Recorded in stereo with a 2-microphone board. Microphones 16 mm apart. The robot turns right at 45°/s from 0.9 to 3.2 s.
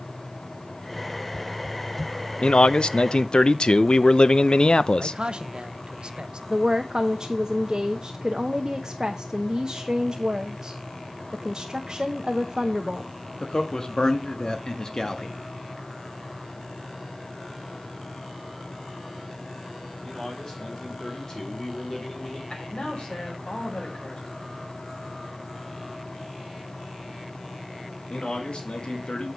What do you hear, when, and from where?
2.4 s a man speaking: 80° left, 0.6 m; by 5.2 s 115° left, 0.6 m
5.0 s a man speaking: 70° right (ahead or behind), 0.8 m
6.5 s a woman speaking: 35° right (ahead or behind), 0.8 m
13.4 s a man speaking: 45° left (ahead or behind), 1.5 m
20.0 s a man speaking: 40° left (ahead or behind), 3 m
22.5 s a man speaking: 70° left (ahead or behind), 5 m
28.1 s a man speaking: 75° left (ahead or behind), 2.0 m